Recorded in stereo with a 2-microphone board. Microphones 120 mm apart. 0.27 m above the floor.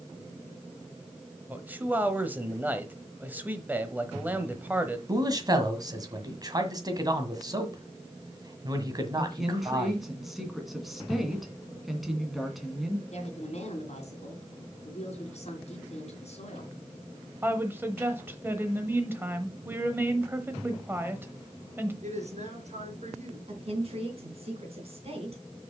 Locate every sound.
1.5 s a man speaking: 15° right (ahead or behind), 1.0 m
5.1 s a man speaking: 35° right (ahead or behind), 1.5 m
9.2 s a woman speaking: centre (ahead or behind), 2 m
13.1 s a woman speaking: 60° left (ahead or behind), 2.5 m
17.4 s a woman speaking: 20° right (ahead or behind), 0.9 m
22.0 s a woman speaking: 70° right (ahead or behind), 3 m
23.5 s a woman speaking: 55° right (ahead or behind), 2.5 m